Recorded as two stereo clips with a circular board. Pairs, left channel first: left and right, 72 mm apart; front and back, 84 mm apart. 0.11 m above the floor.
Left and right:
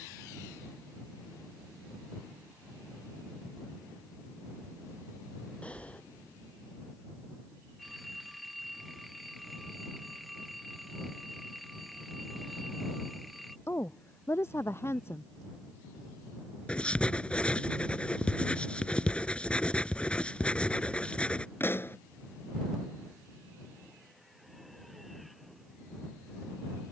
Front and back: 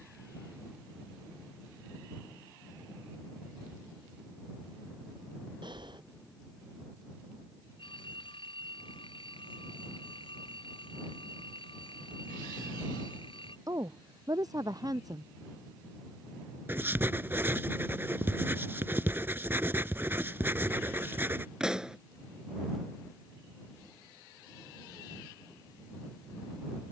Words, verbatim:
Oh, let us have a hansom.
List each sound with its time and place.
5.6 s breathing: 160° left
7.8 s a phone ringing: straight ahead
13.7 s a woman speaking: 140° left
16.7 s writing: 150° left
21.6 s a pop: 105° left